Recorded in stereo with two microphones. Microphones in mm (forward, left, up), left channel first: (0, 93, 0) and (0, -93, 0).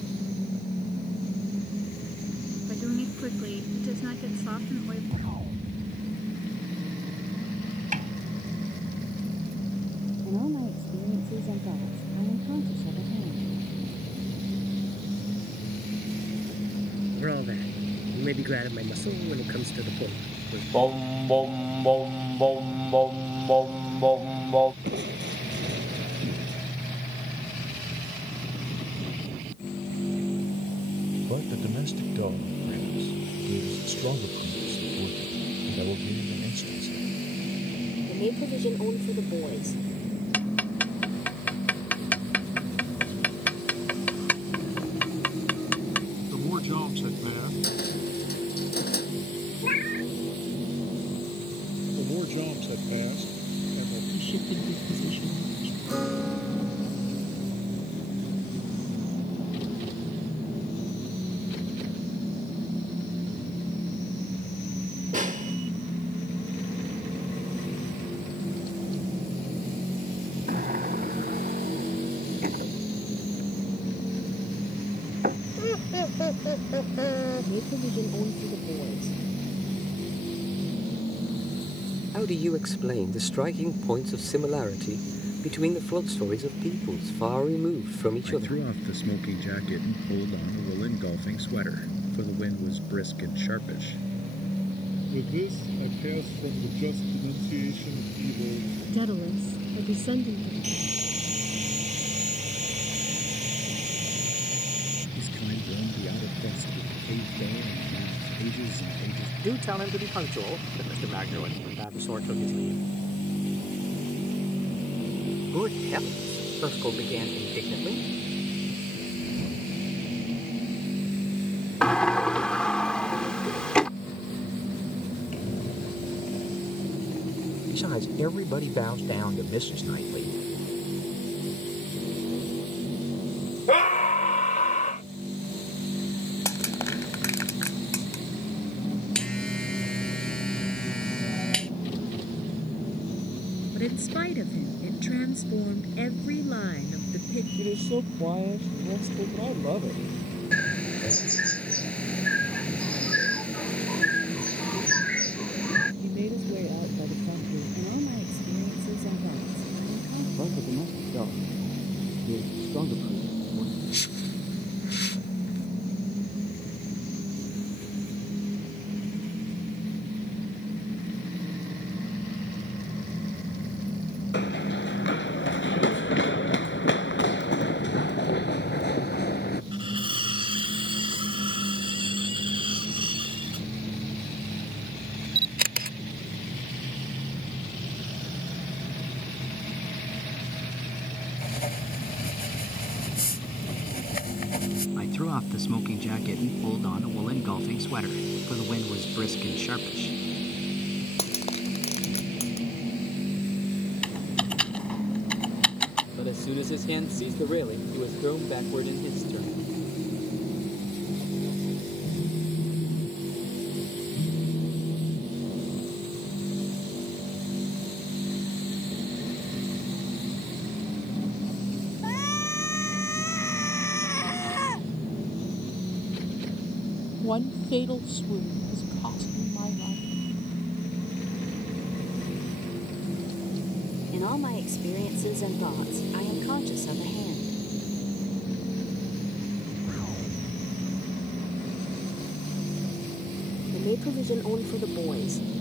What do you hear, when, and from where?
2.7 s a woman speaking: 5° right (ahead or behind)
5.1 s an explosion: 40° right (ahead or behind)
7.9 s a snare drum: 45° right (ahead or behind)
10.2 s a woman speaking: 25° right (ahead or behind)
17.2 s a man speaking: 60° right (ahead or behind)
20.7 s singing: 5° right (ahead or behind)
24.8 s crushing: 70° right (ahead or behind)
31.3 s a man speaking: 55° right (ahead or behind)
38.1 s a woman speaking: 40° left (ahead or behind)
40.3 s ticking: 10° left (ahead or behind)
46.3 s a man speaking: 30° right (ahead or behind)
47.6 s a cupboard door: 60° left (ahead or behind)
49.6 s a cat meowing: 70° left (ahead or behind)
52.0 s a man speaking: 35° right (ahead or behind)
54.1 s a woman speaking: 35° left (ahead or behind)
55.9 s a guitar: centre (ahead or behind)
65.1 s a snare drum: 40° right (ahead or behind)
70.5 s a sliding door: 50° right (ahead or behind)
75.6 s laughter: 15° left (ahead or behind)
77.4 s a woman speaking: 20° left (ahead or behind)
82.1 s a man speaking: centre (ahead or behind)
88.2 s a man speaking: 75° left (ahead or behind)
95.1 s a man speaking: 40° right (ahead or behind)
98.9 s a woman speaking: 30° right (ahead or behind)
100.6 s sawing: 40° right (ahead or behind)
105.2 s a man speaking: 75° left (ahead or behind)
109.4 s a man speaking: 10° right (ahead or behind)
115.5 s a man speaking: 10° right (ahead or behind)
121.8 s a sliding door: 5° left (ahead or behind)
125.3 s a squeak: 45° left (ahead or behind)
127.7 s a man speaking: 30° left (ahead or behind)
133.7 s a scream: 45° left (ahead or behind)
136.4 s crushing: 15° left (ahead or behind)
139.2 s a buzzer: 5° left (ahead or behind)
143.8 s a woman speaking: 80° left
147.6 s a man speaking: 30° right (ahead or behind)
150.5 s a bird: 5° left (ahead or behind)
156.0 s a woman speaking: 60° right (ahead or behind)
157.8 s a woman speaking: 65° right (ahead or behind)
160.4 s a man speaking: 20° right (ahead or behind)
163.9 s a whoosh: 65° left (ahead or behind)
174.3 s running footsteps: 70° left (ahead or behind); by 179.6 s 60° left (ahead or behind)
179.7 s cutlery clinking: 30° right (ahead or behind)
185.3 s a camera shutter: 50° right (ahead or behind)
191.4 s writing: 50° left (ahead or behind)
195.0 s a man speaking: 5° left (ahead or behind)
201.2 s crushing: 35° left (ahead or behind)
204.0 s typing on a keyboard: 5° left (ahead or behind)
206.2 s a man speaking: 30° left (ahead or behind)
212.0 s a phone buzzing: 65° left (ahead or behind)
222.0 s a shout: 15° left (ahead or behind)
227.2 s a woman speaking: 25° left (ahead or behind)
234.1 s a woman speaking: 40° left (ahead or behind)
239.8 s an explosion: 5° right (ahead or behind)
243.7 s a woman speaking: 20° left (ahead or behind)